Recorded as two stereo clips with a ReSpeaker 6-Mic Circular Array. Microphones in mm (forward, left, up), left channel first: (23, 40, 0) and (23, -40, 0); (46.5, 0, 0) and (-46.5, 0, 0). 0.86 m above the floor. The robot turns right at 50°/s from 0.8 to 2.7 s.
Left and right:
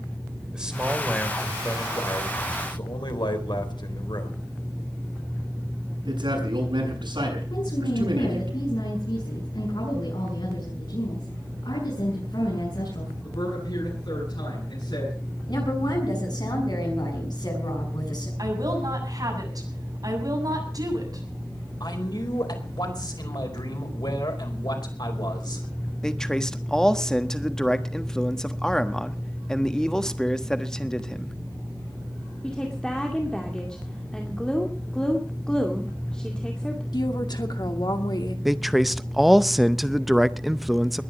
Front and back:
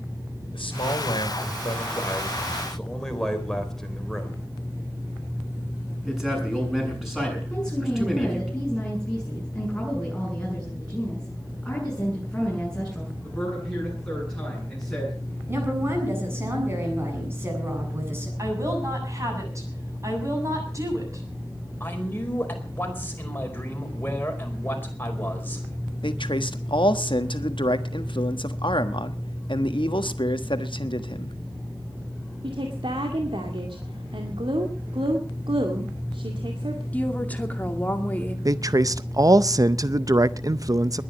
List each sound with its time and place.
0.5 s a man speaking: 10° right, 3.5 m; by 4.4 s 85° left, 3.5 m
6.0 s a man speaking: 95° right, 7.5 m
7.5 s a woman speaking: 80° left, 8 m
13.2 s a man speaking: 85° left, 9 m
15.5 s a woman speaking: 115° left, 7.5 m
18.4 s a woman speaking: 125° right, 7.5 m
21.8 s a man speaking: 65° left, 4.5 m
26.0 s a man speaking: 10° left, 1.4 m
32.4 s a woman speaking: 170° left, 2.5 m
36.9 s a woman speaking: 70° left, 2.5 m
38.5 s a man speaking: 175° right, 0.5 m